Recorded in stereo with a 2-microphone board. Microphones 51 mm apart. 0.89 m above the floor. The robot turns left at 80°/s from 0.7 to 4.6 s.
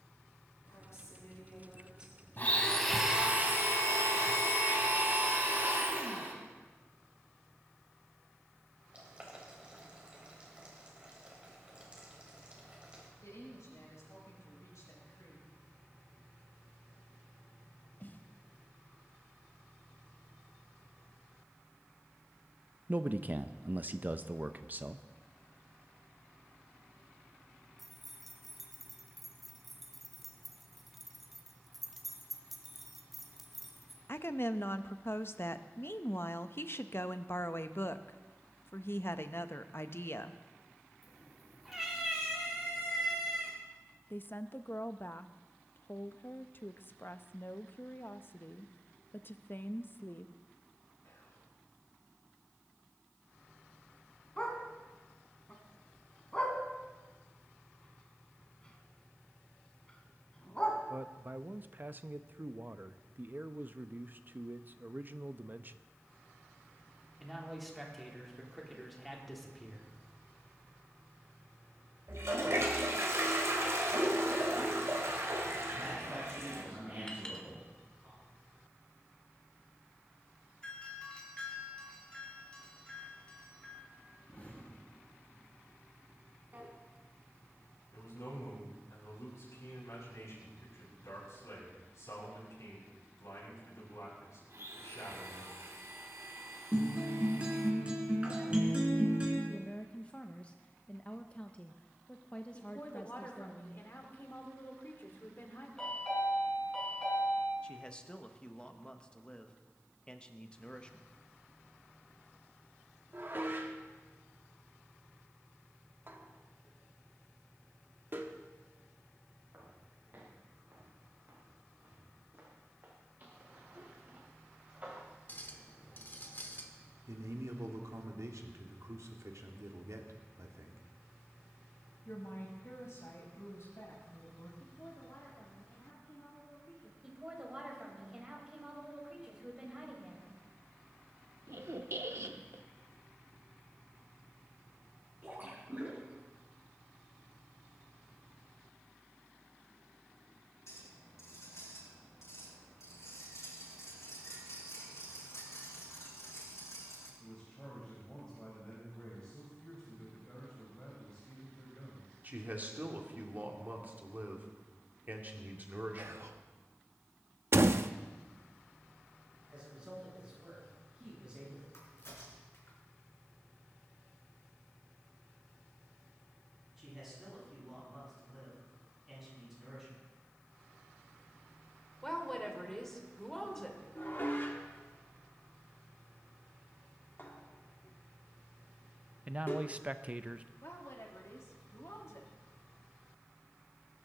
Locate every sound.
0.7 s a woman speaking: 90° left, 3.5 m; by 2.1 s 25° right, 3.5 m
2.4 s a blender: 45° left, 2.5 m; by 6.3 s 135° right, 2.5 m
8.9 s boiling: 25° right (ahead or behind), 3.5 m
13.2 s a woman speaking: 80° left, 5 m
18.0 s a snare drum: 40° left (ahead or behind), 0.8 m
22.9 s a man speaking: 35° right (ahead or behind), 0.6 m
27.8 s keys jangling: 5° right (ahead or behind), 1.5 m
34.1 s a woman speaking: 50° left (ahead or behind), 0.6 m
41.0 s a cat meowing: centre (ahead or behind), 6.5 m
44.1 s a woman speaking: 45° left (ahead or behind), 0.6 m
51.0 s whispering: 70° left (ahead or behind), 2 m
54.4 s a dog barking: 20° left (ahead or behind), 2.5 m
60.9 s a man speaking: 40° right (ahead or behind), 0.6 m
67.2 s a man speaking: centre (ahead or behind), 3 m
72.1 s a toilet flushing: 65° right (ahead or behind), 2.5 m
75.8 s a man speaking: 30° right (ahead or behind), 8 m
77.1 s a clink: 15° left (ahead or behind), 1.7 m
80.6 s a doorbell: 20° left (ahead or behind), 3 m
84.3 s an explosion: 25° left (ahead or behind), 7.5 m
86.5 s a drawer: 35° right (ahead or behind), 3 m
87.9 s a man speaking: 85° left, 6.5 m
94.5 s a blender: 70° right (ahead or behind), 1.9 m
96.7 s a guitar: 20° right (ahead or behind), 3.5 m
99.5 s a woman speaking: 25° left (ahead or behind), 0.7 m
102.5 s a woman speaking: 45° left (ahead or behind), 2.5 m
105.8 s a chime: 15° left (ahead or behind), 7 m
107.6 s a man speaking: 20° left (ahead or behind), 1.1 m
113.1 s dishes clattering: 45° right (ahead or behind), 1.3 m
119.5 s footsteps: 45° right (ahead or behind), 7 m; by 125.1 s 30° right (ahead or behind), 2.5 m
125.3 s a clink: 40° left (ahead or behind), 1.3 m
127.1 s a man speaking: 75° right (ahead or behind), 1.6 m
132.1 s a woman speaking: 60° left (ahead or behind), 6 m
134.6 s a woman speaking: 50° left (ahead or behind), 2.5 m
137.0 s a woman speaking: 15° right (ahead or behind), 4 m
141.5 s a squeak: 65° right (ahead or behind), 0.8 m
145.2 s a splash: 35° right (ahead or behind), 6 m
150.7 s a clink: 70° left (ahead or behind), 8 m
157.2 s a man speaking: 15° left (ahead or behind), 3.5 m
162.2 s a man speaking: 35° right (ahead or behind), 2 m
166.0 s whispering: 60° right (ahead or behind), 1.3 m
167.5 s a door slam: 55° right (ahead or behind), 0.7 m
169.5 s a man speaking: 20° right (ahead or behind), 7.5 m
171.7 s a crack: 60° left (ahead or behind), 4.5 m
176.8 s a man speaking: 5° right (ahead or behind), 9.5 m
182.0 s a woman speaking: 10° left (ahead or behind), 2.5 m
183.9 s dishes clattering: 40° left (ahead or behind), 1.5 m
189.3 s a man speaking: 25° right (ahead or behind), 0.6 m
190.6 s a woman speaking: 65° left (ahead or behind), 2 m